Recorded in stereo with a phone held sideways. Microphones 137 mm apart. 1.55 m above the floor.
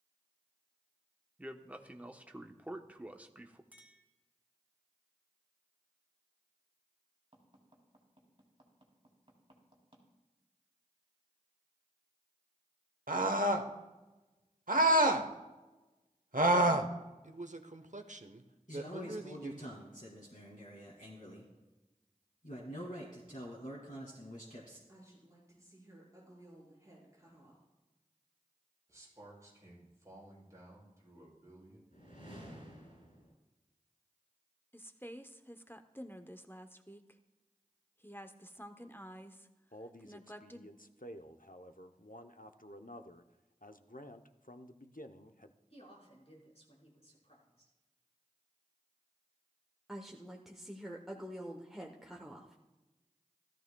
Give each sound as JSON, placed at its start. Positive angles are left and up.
{"t": 1.4, "sound": "a man speaking", "side_deg": -10, "distance_m": 0.9}
{"t": 3.7, "sound": "a clink", "side_deg": -10, "distance_m": 1.4}
{"t": 7.3, "sound": "tapping", "side_deg": -40, "distance_m": 2.0}
{"t": 13.1, "sound": "a scream", "side_deg": -85, "distance_m": 1.0}
{"t": 17.2, "sound": "a man speaking", "side_deg": -65, "distance_m": 0.8}
{"t": 18.7, "sound": "a man speaking", "side_deg": 80, "distance_m": 2.0}
{"t": 24.9, "sound": "a woman speaking", "side_deg": -25, "distance_m": 5.0}
{"t": 28.9, "sound": "a man speaking", "side_deg": -25, "distance_m": 6.5}
{"t": 31.9, "sound": "a whoosh", "side_deg": 75, "distance_m": 6.5}
{"t": 34.7, "sound": "a woman speaking", "side_deg": 15, "distance_m": 0.7}
{"t": 39.7, "sound": "a man speaking", "side_deg": 85, "distance_m": 0.7}
{"t": 45.7, "sound": "a woman speaking", "side_deg": 50, "distance_m": 4.5}
{"t": 49.9, "sound": "a woman speaking", "side_deg": -5, "distance_m": 0.8}